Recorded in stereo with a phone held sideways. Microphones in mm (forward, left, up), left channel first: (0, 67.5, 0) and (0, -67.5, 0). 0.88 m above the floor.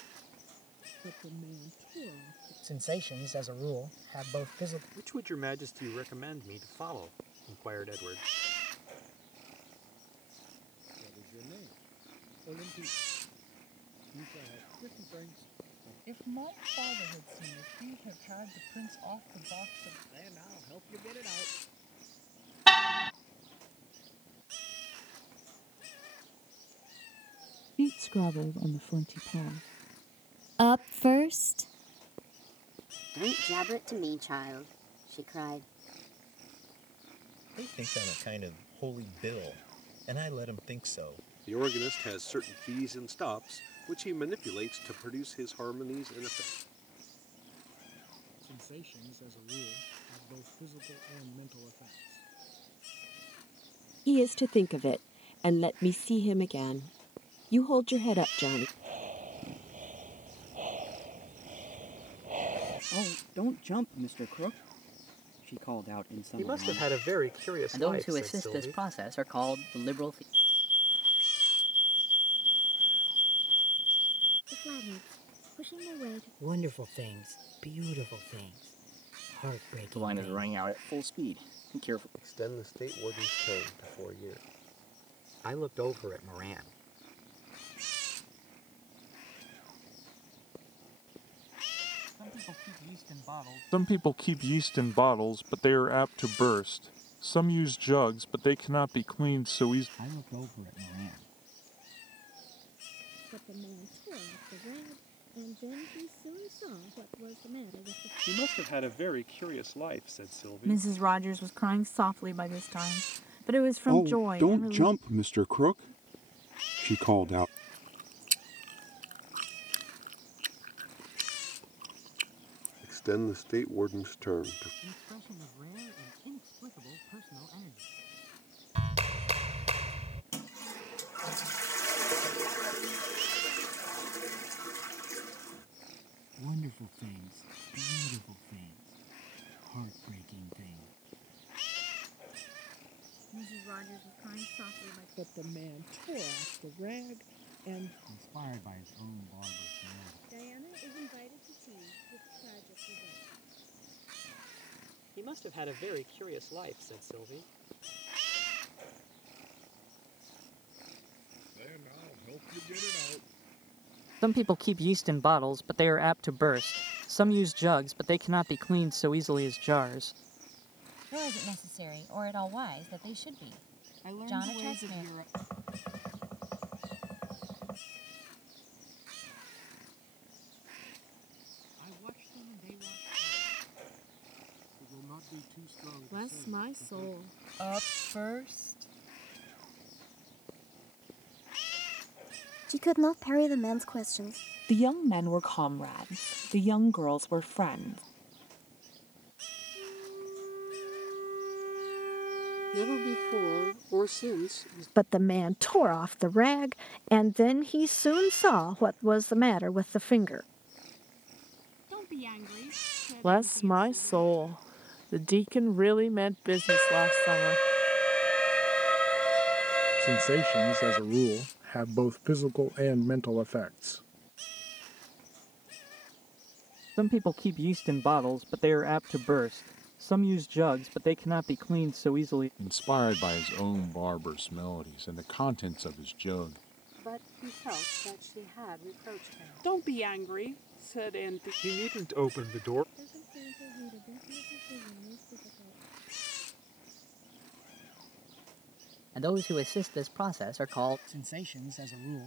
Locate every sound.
1.0 s a woman speaking: 85° right
2.6 s a man speaking: 30° right (ahead or behind)
5.0 s a man speaking: 20° right (ahead or behind)
11.0 s a man speaking: 30° right (ahead or behind)
16.1 s a woman speaking: 80° right
20.1 s a man speaking: 10° right (ahead or behind)
22.7 s a car horn: centre (ahead or behind)
27.8 s a woman speaking: 45° left (ahead or behind)
30.6 s a woman speaking: 50° right (ahead or behind)
33.1 s a woman speaking: 25° right (ahead or behind)
37.6 s a man speaking: 80° right
41.5 s a man speaking: 5° left (ahead or behind)
48.4 s a man speaking: 50° right (ahead or behind)
54.1 s a woman speaking: 45° left (ahead or behind)
58.8 s breathing: 70° right (ahead or behind)
62.9 s a man speaking: 65° left (ahead or behind)
66.4 s a man speaking: 25° right (ahead or behind)
67.7 s a man speaking: 5° right (ahead or behind)
70.3 s a fire alarm: 75° right (ahead or behind)
74.5 s a woman speaking: 10° right (ahead or behind)
76.4 s a man speaking: 80° right
80.0 s a man speaking: 35° right (ahead or behind)
82.2 s a man speaking: 30° left (ahead or behind)
85.4 s a man speaking: 15° right (ahead or behind)
92.2 s a man speaking: 30° right (ahead or behind)
93.7 s a man speaking: 35° left (ahead or behind)
100.0 s a man speaking: 80° right
103.3 s a woman speaking: 45° right (ahead or behind)
108.3 s a man speaking: 65° left (ahead or behind)
110.7 s a woman speaking: 15° right (ahead or behind)
113.9 s a man speaking: 65° right (ahead or behind)
117.6 s chewing: 85° right
122.8 s a man speaking: 20° left (ahead or behind)
124.8 s a man speaking: 35° right (ahead or behind)
128.8 s a clap: 50° right (ahead or behind)
130.3 s a toilet flushing: 20° left (ahead or behind)
136.4 s a man speaking: 80° right
143.3 s a woman speaking: 15° right (ahead or behind)
145.2 s a woman speaking: 75° right (ahead or behind)
148.1 s a man speaking: 75° right (ahead or behind)
150.3 s a woman speaking: 60° right (ahead or behind)
155.2 s a man speaking: 50° right (ahead or behind)
161.6 s a man speaking: 80° right
164.2 s a man speaking: 30° right (ahead or behind)
171.1 s a woman speaking: 30° right (ahead or behind)
174.0 s a woman speaking: 65° right (ahead or behind)
175.3 s knocking: 20° left (ahead or behind)
181.8 s a man speaking: 80° right
184.8 s a man speaking: 35° right (ahead or behind)
186.1 s a woman speaking: 75° right (ahead or behind)
187.6 s a woman speaking: 10° right (ahead or behind)
192.7 s a woman speaking: 20° left (ahead or behind)
194.7 s a woman speaking: 50° left (ahead or behind)
199.8 s a flute: 85° right
202.7 s a woman speaking: 35° left (ahead or behind)
205.0 s a woman speaking: 10° left (ahead or behind)
211.9 s a woman speaking: 65° right (ahead or behind)
213.2 s a woman speaking: 15° right (ahead or behind)
216.7 s an alarm: 10° left (ahead or behind)
220.0 s a man speaking: 20° right (ahead or behind)
227.0 s a man speaking: 25° right (ahead or behind)
232.6 s a man speaking: 40° left (ahead or behind)
237.0 s a woman speaking: 20° right (ahead or behind)
239.6 s a woman speaking: 80° left
241.6 s a man speaking: 10° right (ahead or behind)
242.9 s a woman speaking: 75° right (ahead or behind)
249.2 s a man speaking: 30° right (ahead or behind)
251.1 s a man speaking: 75° right (ahead or behind)